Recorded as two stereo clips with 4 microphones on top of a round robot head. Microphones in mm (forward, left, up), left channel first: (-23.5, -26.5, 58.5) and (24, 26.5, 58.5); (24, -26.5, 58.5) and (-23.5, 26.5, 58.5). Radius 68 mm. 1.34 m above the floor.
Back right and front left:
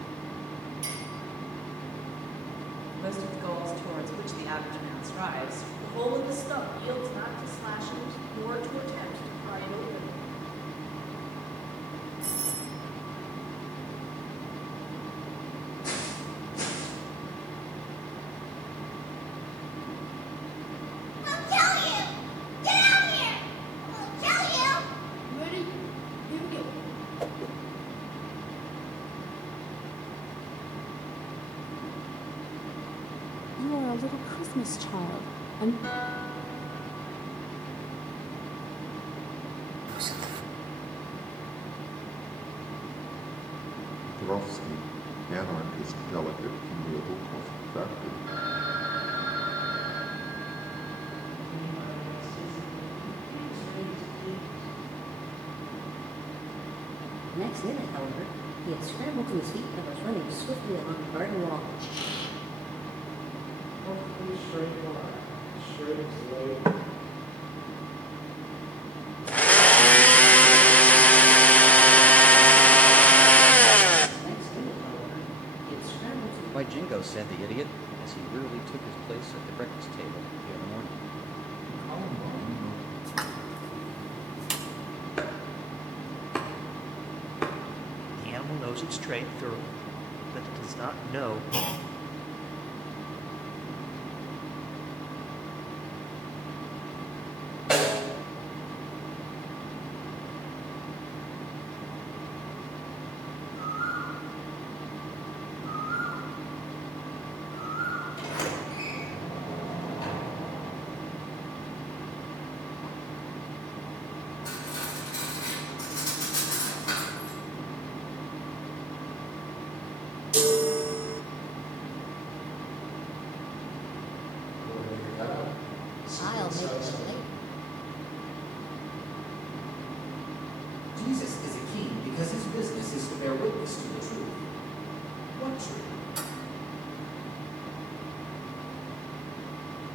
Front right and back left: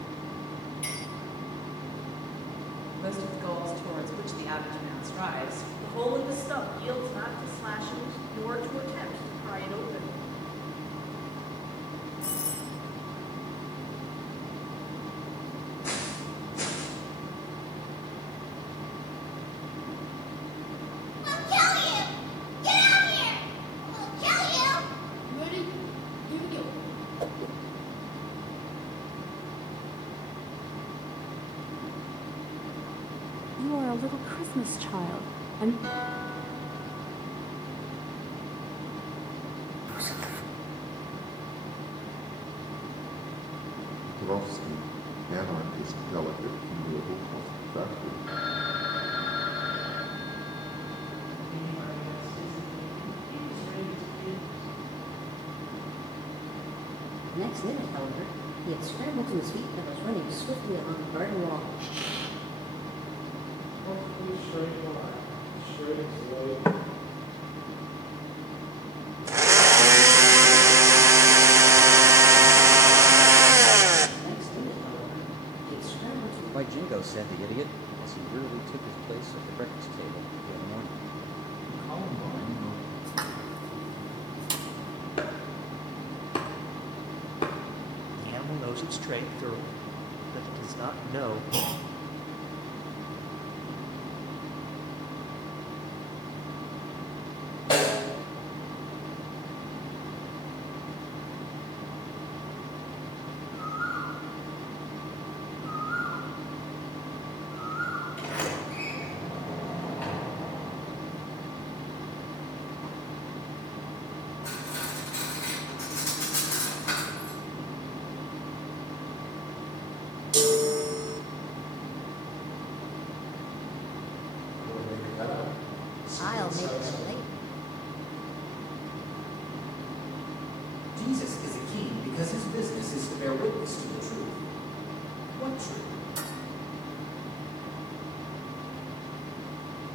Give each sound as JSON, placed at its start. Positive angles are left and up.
{"t": 0.8, "sound": "a clink", "azimuth_deg": 20, "distance_m": 9.0}
{"t": 3.0, "sound": "a woman speaking", "azimuth_deg": 95, "distance_m": 3.0}
{"t": 5.8, "sound": "a woman speaking", "azimuth_deg": 65, "distance_m": 5.0}
{"t": 12.2, "sound": "a doorbell", "azimuth_deg": 5, "distance_m": 2.5}
{"t": 15.8, "sound": "footsteps", "azimuth_deg": -105, "distance_m": 4.5}
{"t": 21.2, "sound": "a shout", "azimuth_deg": -75, "distance_m": 2.5}
{"t": 25.2, "sound": "a child speaking", "azimuth_deg": -70, "distance_m": 3.0}
{"t": 27.2, "sound": "a whoosh", "azimuth_deg": 135, "distance_m": 0.5}
{"t": 33.6, "sound": "a woman speaking", "azimuth_deg": -160, "distance_m": 0.6}
{"t": 35.8, "sound": "a guitar", "azimuth_deg": 175, "distance_m": 6.0}
{"t": 39.9, "sound": "whispering", "azimuth_deg": 65, "distance_m": 0.8}
{"t": 44.1, "sound": "a man speaking", "azimuth_deg": 150, "distance_m": 1.8}
{"t": 48.3, "sound": "a phone ringing", "azimuth_deg": 40, "distance_m": 7.5}
{"t": 51.3, "sound": "a woman speaking", "azimuth_deg": 0, "distance_m": 8.0}
{"t": 57.3, "sound": "a woman speaking", "azimuth_deg": 105, "distance_m": 1.7}
{"t": 61.8, "sound": "a squeak", "azimuth_deg": -155, "distance_m": 1.4}
{"t": 63.8, "sound": "a man speaking", "azimuth_deg": -50, "distance_m": 4.5}
{"t": 66.7, "sound": "knocking", "azimuth_deg": 5, "distance_m": 0.7}
{"t": 69.3, "sound": "a blender", "azimuth_deg": 165, "distance_m": 0.7}
{"t": 74.2, "sound": "a woman speaking", "azimuth_deg": -70, "distance_m": 7.0}
{"t": 76.5, "sound": "a man speaking", "azimuth_deg": 130, "distance_m": 0.6}
{"t": 81.7, "sound": "a man speaking", "azimuth_deg": 25, "distance_m": 2.5}
{"t": 83.0, "sound": "a pop", "azimuth_deg": 135, "distance_m": 1.4}
{"t": 85.2, "sound": "chopping", "azimuth_deg": -50, "distance_m": 1.6}
{"t": 88.2, "sound": "a man speaking", "azimuth_deg": 130, "distance_m": 1.2}
{"t": 91.5, "sound": "a clunk", "azimuth_deg": 155, "distance_m": 0.8}
{"t": 97.7, "sound": "a snare drum", "azimuth_deg": -30, "distance_m": 4.0}
{"t": 103.5, "sound": "a bird", "azimuth_deg": 30, "distance_m": 9.0}
{"t": 108.2, "sound": "a sliding door", "azimuth_deg": -115, "distance_m": 9.5}
{"t": 114.5, "sound": "cutlery clinking", "azimuth_deg": -100, "distance_m": 8.0}
{"t": 120.3, "sound": "a chime", "azimuth_deg": 120, "distance_m": 1.5}
{"t": 124.6, "sound": "a man speaking", "azimuth_deg": -100, "distance_m": 8.0}
{"t": 126.2, "sound": "a woman speaking", "azimuth_deg": -105, "distance_m": 0.8}
{"t": 130.9, "sound": "a man speaking", "azimuth_deg": -95, "distance_m": 7.5}
{"t": 136.2, "sound": "dishes clattering", "azimuth_deg": 135, "distance_m": 4.0}